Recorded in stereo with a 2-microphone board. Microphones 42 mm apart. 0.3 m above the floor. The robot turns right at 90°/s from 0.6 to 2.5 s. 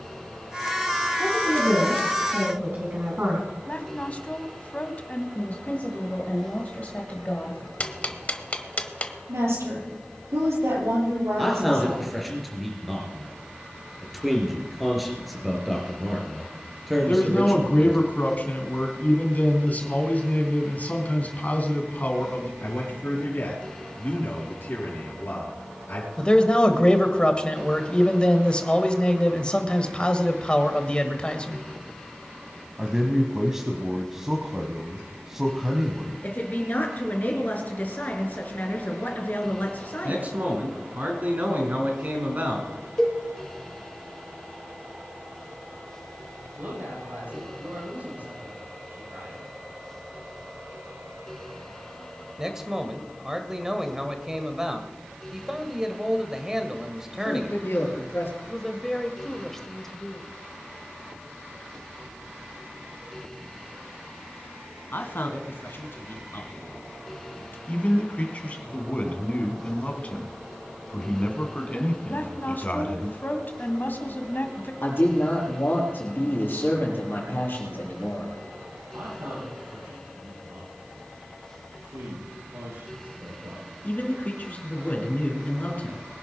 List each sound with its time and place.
1.2 s a woman speaking: 110° left, 3 m; by 3.5 s 130° right, 3 m
3.7 s a woman speaking: 35° left (ahead or behind), 1.6 m
5.3 s a woman speaking: 35° left (ahead or behind), 1.6 m
7.8 s ticking: 30° left (ahead or behind), 1.1 m
9.3 s a woman speaking: 80° right, 7 m
11.4 s a man speaking: centre (ahead or behind), 4 m
17.0 s a man speaking: 35° left (ahead or behind), 3 m
22.6 s a man speaking: 45° left (ahead or behind), 5.5 m
26.2 s a man speaking: 25° left (ahead or behind), 1.6 m
32.8 s a man speaking: 10° right (ahead or behind), 1.6 m
36.2 s a woman speaking: 40° left (ahead or behind), 3.5 m
40.0 s a man speaking: 40° right (ahead or behind), 4 m
43.0 s a cowbell: 15° left (ahead or behind), 4.5 m
46.5 s a woman speaking: 45° right (ahead or behind), 9.5 m
52.4 s a man speaking: 10° right (ahead or behind), 1.6 m
57.1 s a man speaking: 55° left (ahead or behind), 5 m
58.5 s a woman speaking: 5° left (ahead or behind), 1.2 m
64.9 s a man speaking: 55° left (ahead or behind), 2.5 m
67.7 s a man speaking: 35° left (ahead or behind), 2.5 m
72.1 s a woman speaking: 45° left (ahead or behind), 2 m
74.8 s a man speaking: 55° left (ahead or behind), 6 m
78.9 s a man speaking: 80° right, 8 m
83.8 s a man speaking: 35° left (ahead or behind), 4.5 m